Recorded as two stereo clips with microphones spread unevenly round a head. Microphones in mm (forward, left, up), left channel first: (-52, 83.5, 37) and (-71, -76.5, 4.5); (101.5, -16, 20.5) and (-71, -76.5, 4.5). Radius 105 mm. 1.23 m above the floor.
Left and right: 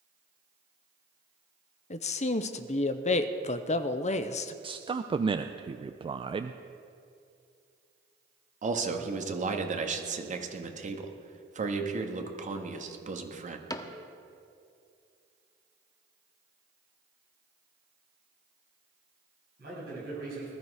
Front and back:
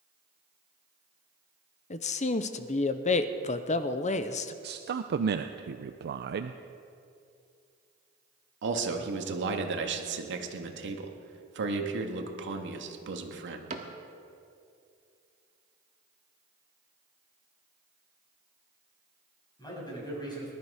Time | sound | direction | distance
1.9 | a man speaking | 50° left | 0.6 m
4.6 | a man speaking | 145° right | 0.6 m
8.6 | a man speaking | 140° right | 1.8 m
13.7 | a cupboard door | 140° left | 1.1 m
19.6 | a man speaking | 50° right | 7.5 m